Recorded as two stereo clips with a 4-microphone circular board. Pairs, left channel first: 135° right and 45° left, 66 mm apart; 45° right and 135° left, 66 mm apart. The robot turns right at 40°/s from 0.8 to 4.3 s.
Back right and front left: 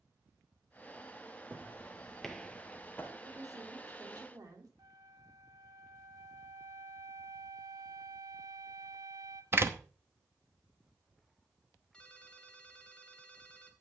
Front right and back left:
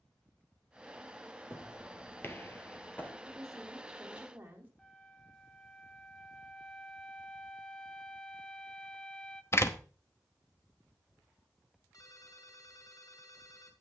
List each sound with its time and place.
1.5 s footsteps: 45° right, 1.9 m; by 3.1 s 95° right, 1.7 m
3.2 s a woman speaking: 30° left, 3.5 m; by 4.7 s 70° left, 3.5 m
4.8 s a flute: 30° left, 0.8 m
9.5 s a door slam: straight ahead, 0.9 m
11.9 s a ringtone: 60° right, 2.5 m